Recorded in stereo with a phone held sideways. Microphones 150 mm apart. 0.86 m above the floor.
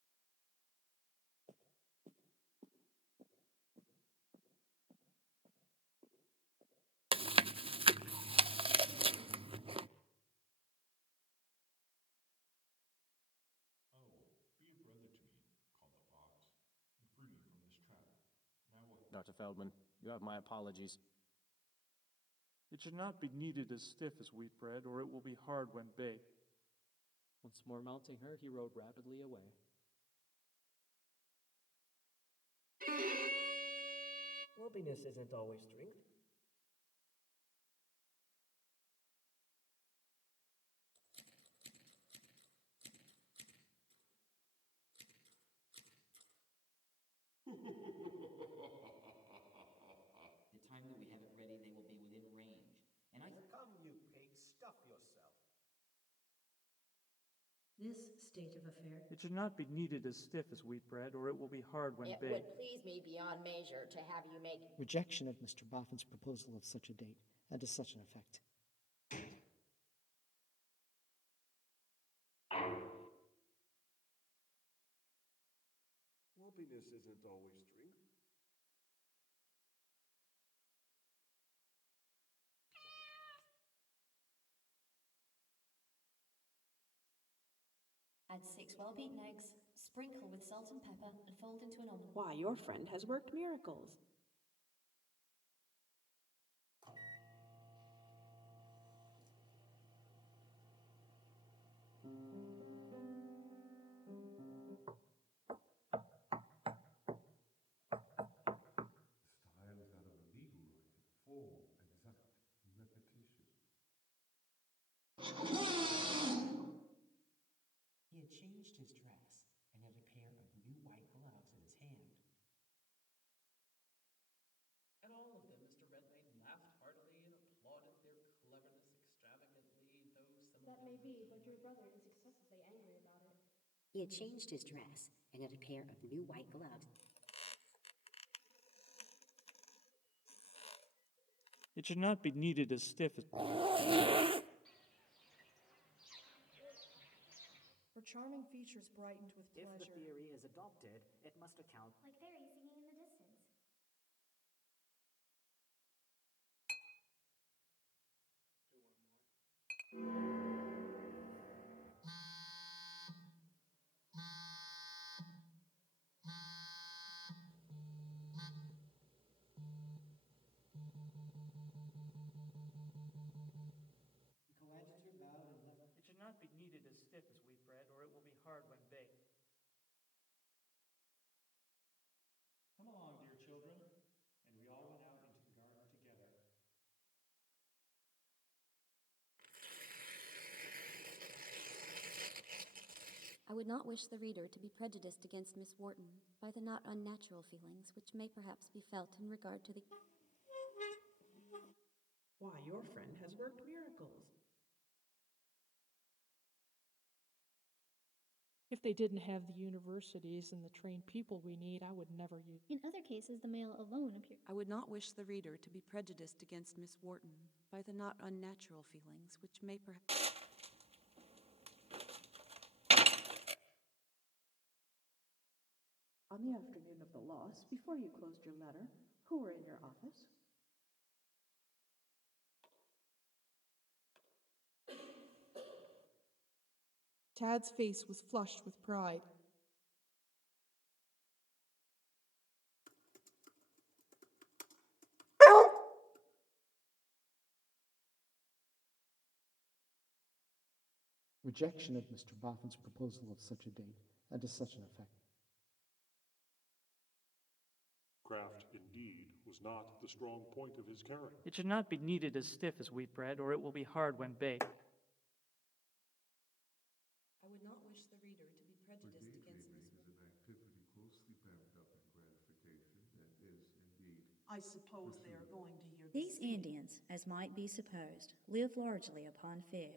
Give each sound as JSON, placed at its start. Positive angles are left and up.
{"t": 1.5, "sound": "footsteps", "side_deg": -55, "distance_m": 1.4}
{"t": 7.1, "sound": "chewing", "side_deg": -35, "distance_m": 0.5}
{"t": 13.9, "sound": "a man speaking", "side_deg": -40, "distance_m": 7.5}
{"t": 19.1, "sound": "a man speaking", "side_deg": 30, "distance_m": 0.6}
{"t": 22.7, "sound": "a man speaking", "side_deg": -30, "distance_m": 0.9}
{"t": 27.4, "sound": "a man speaking", "side_deg": 35, "distance_m": 1.0}
{"t": 32.8, "sound": "a violin", "side_deg": -70, "distance_m": 1.8}
{"t": 34.6, "sound": "a man speaking", "side_deg": 55, "distance_m": 2.5}
{"t": 41.0, "sound": "scissors", "side_deg": -40, "distance_m": 9.0}
{"t": 47.5, "sound": "laughter", "side_deg": -35, "distance_m": 7.0}
{"t": 50.5, "sound": "a man speaking", "side_deg": -50, "distance_m": 7.5}
{"t": 53.5, "sound": "a man speaking", "side_deg": -20, "distance_m": 5.0}
{"t": 57.8, "sound": "a woman speaking", "side_deg": 0, "distance_m": 8.5}
{"t": 59.1, "sound": "a man speaking", "side_deg": 20, "distance_m": 0.9}
{"t": 62.0, "sound": "a woman speaking", "side_deg": -35, "distance_m": 3.5}
{"t": 64.8, "sound": "a man speaking", "side_deg": 50, "distance_m": 0.7}
{"t": 69.1, "sound": "a gunshot", "side_deg": 60, "distance_m": 1.3}
{"t": 72.5, "sound": "a clunk", "side_deg": 40, "distance_m": 3.0}
{"t": 76.4, "sound": "a man speaking", "side_deg": 75, "distance_m": 3.0}
{"t": 82.7, "sound": "a cat meowing", "side_deg": -5, "distance_m": 2.0}
{"t": 88.3, "sound": "a woman speaking", "side_deg": -45, "distance_m": 5.0}
{"t": 92.2, "sound": "a woman speaking", "side_deg": -40, "distance_m": 1.5}
{"t": 96.8, "sound": "a microwave", "side_deg": -30, "distance_m": 2.0}
{"t": 102.0, "sound": "a piano", "side_deg": -35, "distance_m": 4.0}
{"t": 104.9, "sound": "knocking", "side_deg": -40, "distance_m": 0.5}
{"t": 109.2, "sound": "a man speaking", "side_deg": 15, "distance_m": 7.0}
{"t": 115.2, "sound": "a scream", "side_deg": -35, "distance_m": 9.0}
{"t": 118.1, "sound": "a woman speaking", "side_deg": -55, "distance_m": 5.0}
{"t": 125.0, "sound": "a woman speaking", "side_deg": 70, "distance_m": 5.5}
{"t": 130.6, "sound": "a woman speaking", "side_deg": 45, "distance_m": 4.5}
{"t": 133.9, "sound": "a woman speaking", "side_deg": 70, "distance_m": 2.5}
{"t": 136.9, "sound": "a squeak", "side_deg": 40, "distance_m": 0.7}
{"t": 141.8, "sound": "a man speaking", "side_deg": 50, "distance_m": 0.5}
{"t": 143.3, "sound": "a zipper", "side_deg": -35, "distance_m": 0.7}
{"t": 144.7, "sound": "footsteps", "side_deg": 5, "distance_m": 8.5}
{"t": 147.9, "sound": "a woman speaking", "side_deg": -60, "distance_m": 1.8}
{"t": 149.6, "sound": "a man speaking", "side_deg": 15, "distance_m": 2.5}
{"t": 152.0, "sound": "a woman speaking", "side_deg": -15, "distance_m": 8.0}
{"t": 156.7, "sound": "a clink", "side_deg": -65, "distance_m": 1.6}
{"t": 159.9, "sound": "a bell", "side_deg": 60, "distance_m": 6.0}
{"t": 162.0, "sound": "a phone buzzing", "side_deg": -25, "distance_m": 4.5}
{"t": 167.5, "sound": "a phone buzzing", "side_deg": -35, "distance_m": 0.7}
{"t": 174.5, "sound": "a man speaking", "side_deg": 60, "distance_m": 7.5}
{"t": 175.9, "sound": "a man speaking", "side_deg": 10, "distance_m": 4.5}
{"t": 182.8, "sound": "a man speaking", "side_deg": 55, "distance_m": 7.5}
{"t": 189.4, "sound": "tearing paper", "side_deg": -70, "distance_m": 1.0}
{"t": 193.5, "sound": "a woman speaking", "side_deg": -30, "distance_m": 0.9}
{"t": 199.9, "sound": "a squeak", "side_deg": 55, "distance_m": 0.5}
{"t": 202.4, "sound": "a woman speaking", "side_deg": -65, "distance_m": 3.5}
{"t": 208.7, "sound": "a woman speaking", "side_deg": -45, "distance_m": 0.7}
{"t": 212.7, "sound": "a woman speaking", "side_deg": -45, "distance_m": 1.2}
{"t": 214.5, "sound": "a woman speaking", "side_deg": 0, "distance_m": 0.7}
{"t": 220.1, "sound": "dishes clattering", "side_deg": -40, "distance_m": 0.6}
{"t": 226.3, "sound": "a woman speaking", "side_deg": -25, "distance_m": 1.8}
{"t": 232.6, "sound": "chopping", "side_deg": 0, "distance_m": 7.5}
{"t": 234.9, "sound": "a cough", "side_deg": -40, "distance_m": 3.5}
{"t": 237.4, "sound": "a woman speaking", "side_deg": -40, "distance_m": 0.8}
{"t": 242.9, "sound": "typing on a keyboard", "side_deg": 70, "distance_m": 3.0}
{"t": 245.4, "sound": "a dog barking", "side_deg": 0, "distance_m": 0.9}
{"t": 251.4, "sound": "a man speaking", "side_deg": -30, "distance_m": 1.2}
{"t": 258.2, "sound": "a man speaking", "side_deg": 40, "distance_m": 2.0}
{"t": 261.4, "sound": "a man speaking", "side_deg": -10, "distance_m": 0.7}
{"t": 264.6, "sound": "chopping", "side_deg": 20, "distance_m": 0.5}
{"t": 267.4, "sound": "a woman speaking", "side_deg": 65, "distance_m": 4.5}
{"t": 269.0, "sound": "a man speaking", "side_deg": 30, "distance_m": 9.0}
{"t": 274.5, "sound": "a woman speaking", "side_deg": 0, "distance_m": 6.0}
{"t": 276.1, "sound": "a woman speaking", "side_deg": -65, "distance_m": 1.2}